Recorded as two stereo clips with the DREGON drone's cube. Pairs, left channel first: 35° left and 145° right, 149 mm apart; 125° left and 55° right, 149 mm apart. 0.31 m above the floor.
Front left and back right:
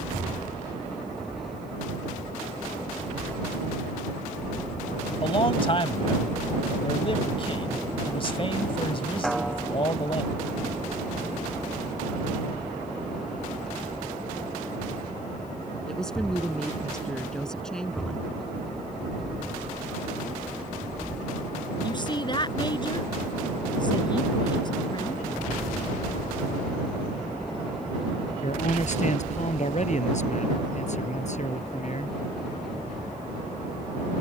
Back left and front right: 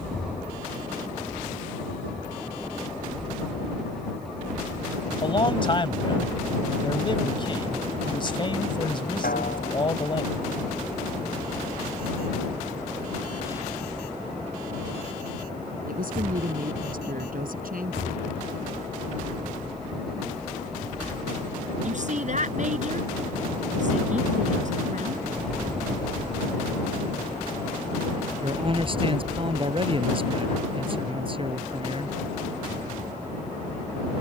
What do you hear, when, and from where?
5.2 s a man speaking: 75° left
9.2 s a snare drum: 125° left
15.9 s a woman speaking: 50° right
21.8 s a woman speaking: 25° right
28.4 s a man speaking: 5° right